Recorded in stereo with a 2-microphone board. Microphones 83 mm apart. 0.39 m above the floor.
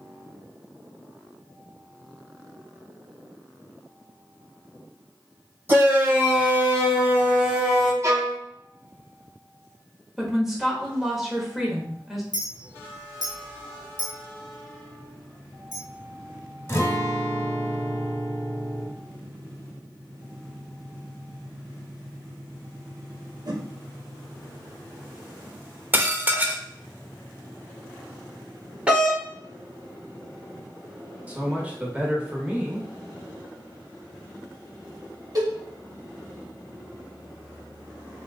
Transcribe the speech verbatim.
But when Scotland lost her freedom as so much the better for me.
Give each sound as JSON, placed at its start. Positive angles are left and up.
{"t": 5.7, "sound": "a shout", "side_deg": -25, "distance_m": 1.9}
{"t": 8.0, "sound": "a violin", "side_deg": -35, "distance_m": 1.0}
{"t": 10.2, "sound": "a woman speaking", "side_deg": -5, "distance_m": 1.4}
{"t": 12.3, "sound": "a clink", "side_deg": -60, "distance_m": 2.0}
{"t": 16.7, "sound": "a guitar", "side_deg": 30, "distance_m": 1.0}
{"t": 23.4, "sound": "a whoosh", "side_deg": -50, "distance_m": 0.7}
{"t": 25.9, "sound": "dishes clattering", "side_deg": -20, "distance_m": 0.5}
{"t": 28.9, "sound": "a doorbell", "side_deg": -15, "distance_m": 1.2}
{"t": 31.3, "sound": "a man speaking", "side_deg": -15, "distance_m": 1.0}
{"t": 35.4, "sound": "a cowbell", "side_deg": -45, "distance_m": 2.0}